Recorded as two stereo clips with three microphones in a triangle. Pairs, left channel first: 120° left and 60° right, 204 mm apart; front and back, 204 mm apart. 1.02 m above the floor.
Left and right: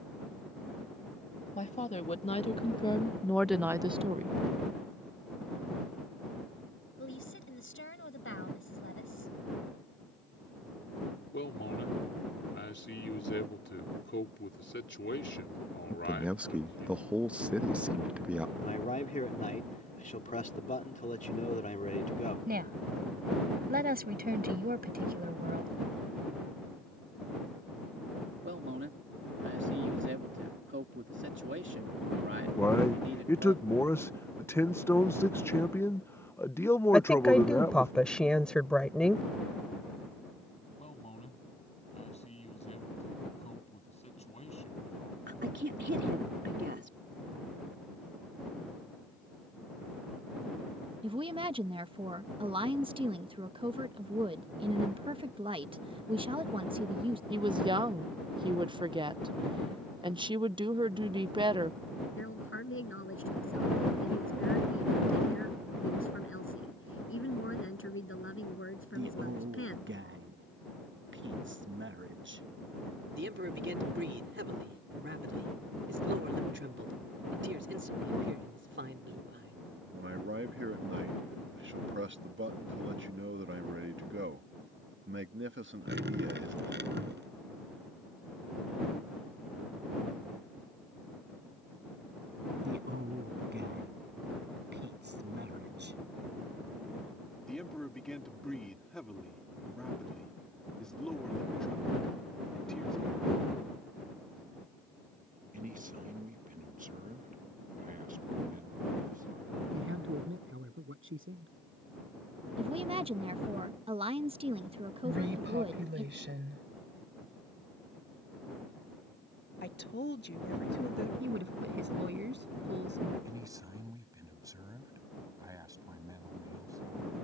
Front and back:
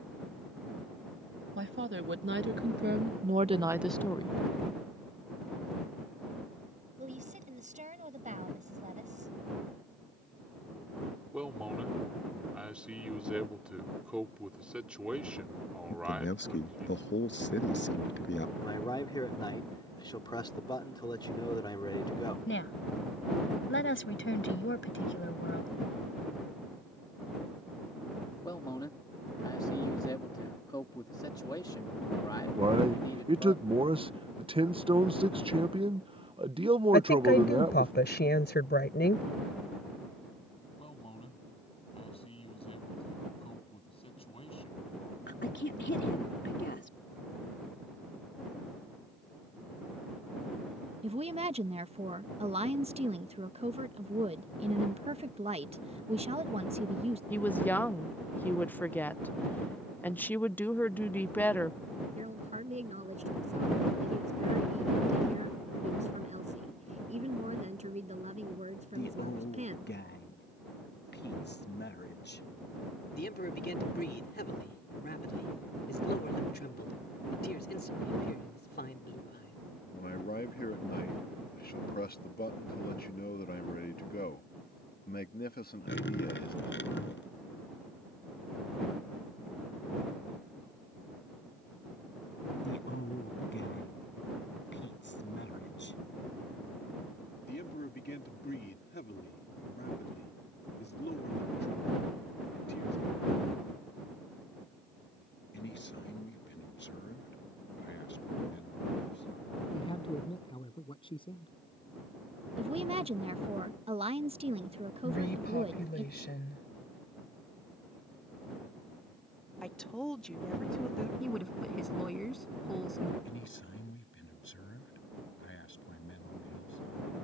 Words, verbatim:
My father would neither confirm nor deny the story. Will you sit in the stern or the bow, Missus Levis? Well, Mona, I see you was able to cope with the situation, all right. Danevsky, the whole city seemed to be out. When I arrive here at night, I shall press the button to let you know that I'm ready to go. Now, let us return to your particular world. Well, Mona, I see you was able to cope with the situation, all right. Why, it took Morris, a ten stone six champion, a deal more I trouble than that. I think I do, Papa, she answered, brightening. Well, Mona, I see you was able to cope with the situation. I can't hit him, I guess. If we imagine, therefore, a lion stealing through a covert of wood in an imperfect light, we shall at once see the use. He was young, he would forget, and she would do her duty better. Now hardly acknowledge to himself that it's bad even to hear news from Elsie, even more than to read the loving words from the his mother's pen. Gang. Peace, marriage. The Emperor began to breathe heavily, rapidly. His lower lip trembled. Tears instantly appeared in his fine blue eye. When I arrive here at night, I shall press the button to let you know that I'm ready to go. A magnificent idea, isn't it? The old gang. Pete's marriage. The Emperor began to breathe heavily, rapidly. His lower lip trembled. Tears appeared. Any sign we've been observed? I asked again. I have to admit, however, what she said. If we imagine, therefore, a lion stealing through a covert of wood... Repopulation. I told you never to let that... He would have put his lawyers, polls... Any sign we've been observed? I asked my men.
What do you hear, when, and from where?
1.6 s a woman speaking: 170° left; by 4.4 s 45° right
7.0 s a woman speaking: 125° left
11.3 s a man speaking: 95° left
15.9 s a man speaking: 25° left
18.6 s a man speaking: 70° left
22.5 s a woman speaking: 20° right
28.4 s a man speaking: 70° right
32.5 s a man speaking: straight behind
36.9 s a woman speaking: 35° left
40.8 s a man speaking: 60° left
45.3 s a woman speaking: 30° right
51.0 s a woman speaking: 120° right
57.3 s a woman speaking: 70° right
62.2 s a woman speaking: 125° left
68.9 s a man speaking: 35° right
73.2 s a man speaking: 40° right
79.9 s a man speaking: 40° right
85.9 s dripping: 30° right
92.6 s a man speaking: 30° right
97.5 s a man speaking: 35° left
105.5 s a man speaking: 15° right
109.7 s a man speaking: 65° right
112.6 s a woman speaking: 120° right
115.0 s a woman speaking: 35° right
119.6 s a woman speaking: 85° left
121.2 s a woman speaking: 90° right
123.2 s a man speaking: 15° left